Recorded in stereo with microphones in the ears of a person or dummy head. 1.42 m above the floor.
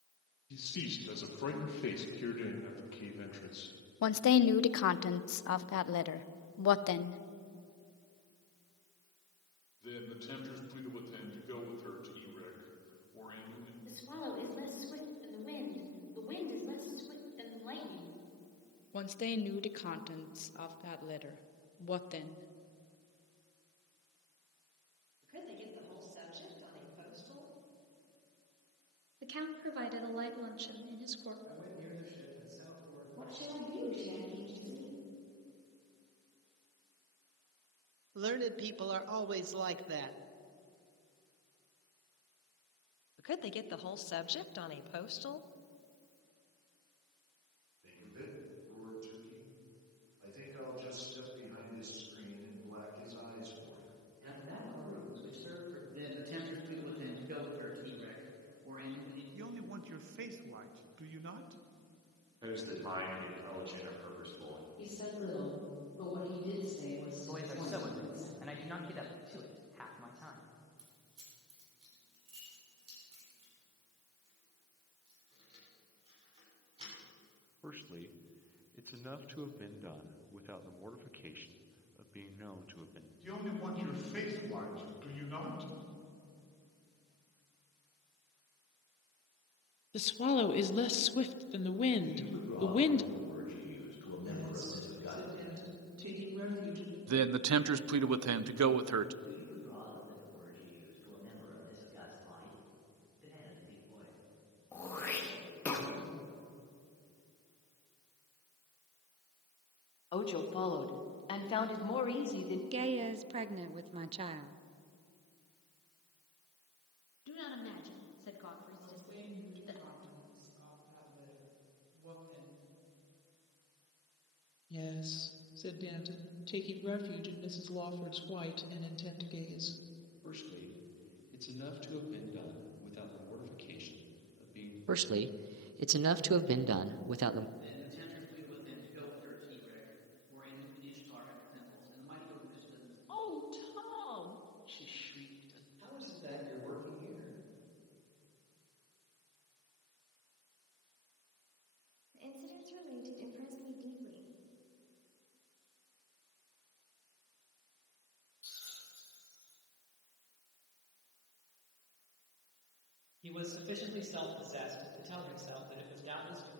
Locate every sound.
0.5 s a man speaking: 60° left (ahead or behind), 1.2 m
4.0 s a woman speaking: 65° left (ahead or behind), 0.5 m
9.8 s a man speaking: 25° left (ahead or behind), 2.5 m
13.8 s a woman speaking: 15° left (ahead or behind), 4 m
18.9 s a woman speaking: 45° left (ahead or behind), 0.6 m
25.2 s a woman speaking: 40° right (ahead or behind), 4.5 m
29.2 s a woman speaking: 55° right (ahead or behind), 1.3 m
31.4 s a man speaking: 75° right (ahead or behind), 6 m
33.2 s a woman speaking: 30° right (ahead or behind), 3.5 m
38.1 s a man speaking: 65° right (ahead or behind), 0.7 m
43.2 s a woman speaking: 65° left (ahead or behind), 0.7 m
47.8 s a man speaking: 75° right (ahead or behind), 5.5 m
54.2 s a man speaking: 60° right (ahead or behind), 6.5 m
55.9 s a man speaking: 40° right (ahead or behind), 1.8 m
59.3 s a man speaking: 55° right (ahead or behind), 0.8 m
62.4 s a man speaking: 25° right (ahead or behind), 3 m
64.8 s a woman speaking: 30° left (ahead or behind), 3.5 m
67.3 s a man speaking: centre (ahead or behind), 1.3 m
70.8 s keys jangling: 30° right (ahead or behind), 4 m
77.6 s a man speaking: 10° right (ahead or behind), 0.7 m
83.2 s a man speaking: centre (ahead or behind), 4.5 m
89.9 s a woman speaking: 35° left (ahead or behind), 0.6 m
92.0 s a man speaking: 60° left (ahead or behind), 1.7 m
94.2 s a woman speaking: 70° right (ahead or behind), 4 m
97.1 s a man speaking: 80° right, 0.6 m
99.2 s a man speaking: 10° right (ahead or behind), 4 m
104.7 s throat clearing: 10° left (ahead or behind), 1.5 m
110.1 s a woman speaking: 30° left (ahead or behind), 1.1 m
112.7 s a woman speaking: 30° right (ahead or behind), 0.5 m
117.3 s a woman speaking: 75° left (ahead or behind), 1.3 m
118.8 s a woman speaking: 70° right (ahead or behind), 6 m
124.7 s a woman speaking: 30° left (ahead or behind), 1.4 m
130.2 s a man speaking: 45° left (ahead or behind), 2.5 m
134.9 s a man speaking: 70° right (ahead or behind), 0.6 m
137.6 s a man speaking: 60° right (ahead or behind), 5 m
143.1 s a woman speaking: 25° left (ahead or behind), 1.1 m
145.8 s a man speaking: 35° right (ahead or behind), 5.5 m
152.1 s a woman speaking: 40° right (ahead or behind), 1.7 m
158.4 s a bell: 10° right (ahead or behind), 5 m
163.2 s a man speaking: 35° right (ahead or behind), 2 m